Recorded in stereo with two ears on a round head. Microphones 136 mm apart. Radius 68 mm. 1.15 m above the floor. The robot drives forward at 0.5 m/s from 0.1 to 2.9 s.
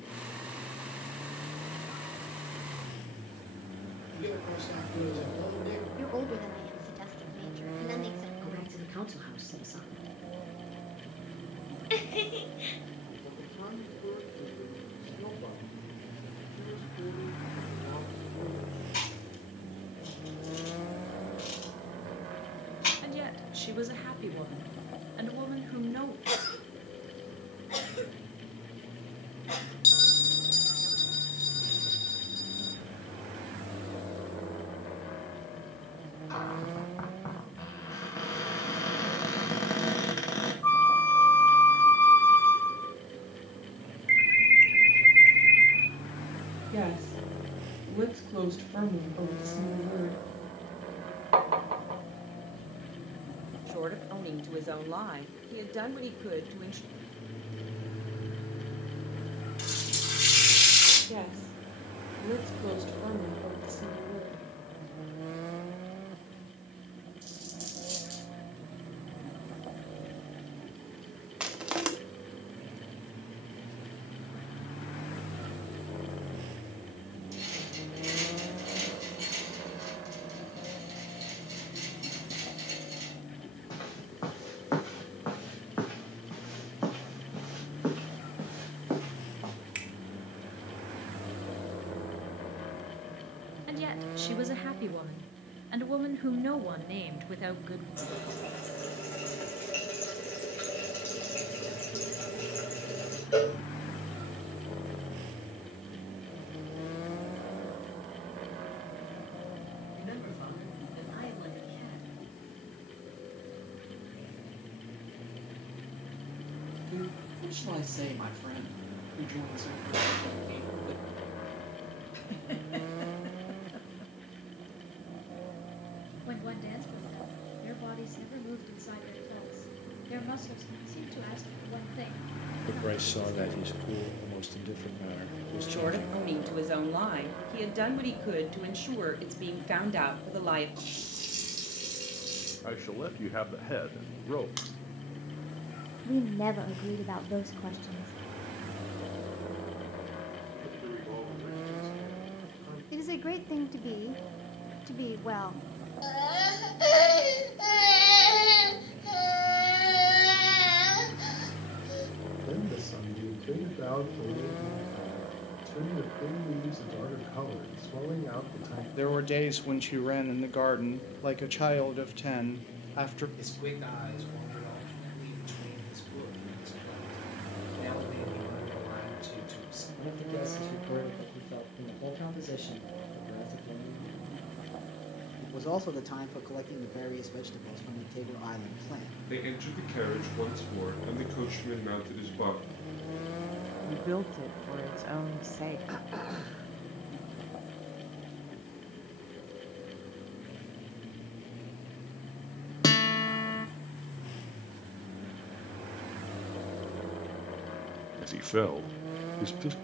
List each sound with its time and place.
4.1 s a man speaking: 80° left, 3.5 m
6.0 s a woman speaking: 5° right (ahead or behind), 1.6 m
8.4 s a man speaking: 10° right (ahead or behind), 3 m
11.9 s a giggle: 50° left (ahead or behind), 0.8 m
13.2 s a man speaking: 40° left (ahead or behind), 3.5 m
18.9 s chewing: 60° left (ahead or behind), 3.5 m
23.0 s a woman speaking: 80° right, 1.2 m
26.2 s a cough: 45° left (ahead or behind), 1.9 m
29.8 s a bell: 50° left (ahead or behind), 0.9 m
36.3 s a cupboard door: 20° left (ahead or behind), 1.5 m
40.6 s a flute: 15° left (ahead or behind), 0.6 m
44.1 s an alarm: 5° right (ahead or behind), 3 m
46.7 s a woman speaking: 35° right (ahead or behind), 1.8 m
51.3 s tapping: 40° right (ahead or behind), 0.9 m
53.7 s a woman speaking: 25° right (ahead or behind), 1.1 m
56.9 s a microwave: 20° left (ahead or behind), 2.5 m
59.6 s a running tap: 70° left (ahead or behind), 4 m
61.1 s a woman speaking: 35° right (ahead or behind), 1.5 m
67.2 s a dropped coin: 35° right (ahead or behind), 4 m
71.4 s crushing: 5° right (ahead or behind), 1.3 m
77.3 s a rattle: 25° right (ahead or behind), 4 m
83.7 s footsteps: 30° left (ahead or behind), 3.5 m; by 89.5 s 20° right (ahead or behind), 3.5 m
89.8 s a finger snap: 10° right (ahead or behind), 1.0 m
93.7 s a woman speaking: 75° right (ahead or behind), 0.9 m
98.0 s a running tap: 15° left (ahead or behind), 3 m
103.3 s a cowbell: 20° left (ahead or behind), 1.8 m
109.9 s a man speaking: 80° left, 3.5 m
116.9 s a woman speaking: 35° right (ahead or behind), 1.9 m
119.9 s a gunshot: 40° right (ahead or behind), 1.5 m
122.1 s a giggle: 15° left (ahead or behind), 1.2 m
126.3 s a woman speaking: 60° left (ahead or behind), 1.7 m
132.7 s a man speaking: 50° left (ahead or behind), 1.0 m
135.7 s a woman speaking: 55° right (ahead or behind), 1.4 m
140.8 s a running tap: 30° right (ahead or behind), 3.5 m
142.6 s a man speaking: 20° left (ahead or behind), 0.6 m
144.6 s a crack: 5° right (ahead or behind), 2.5 m
146.1 s a woman speaking: 20° left (ahead or behind), 0.7 m
150.5 s a man speaking: 35° right (ahead or behind), 2.5 m
152.9 s a woman speaking: 20° left (ahead or behind), 0.6 m
156.0 s a baby crying: 30° left (ahead or behind), 1.0 m
162.5 s a man speaking: 20° left (ahead or behind), 2.5 m
168.9 s a man speaking: 40° left (ahead or behind), 0.6 m
173.4 s a man speaking: 55° left (ahead or behind), 3.5 m
180.0 s a man speaking: 60° left (ahead or behind), 1.4 m
185.4 s a man speaking: 25° left (ahead or behind), 1.0 m
189.3 s a man speaking: 70° left (ahead or behind), 2.0 m
193.8 s a woman speaking: 15° right (ahead or behind), 0.7 m
195.9 s throat clearing: 5° right (ahead or behind), 0.6 m
202.8 s a guitar: 25° left (ahead or behind), 0.6 m
208.2 s a man speaking: 5° right (ahead or behind), 0.6 m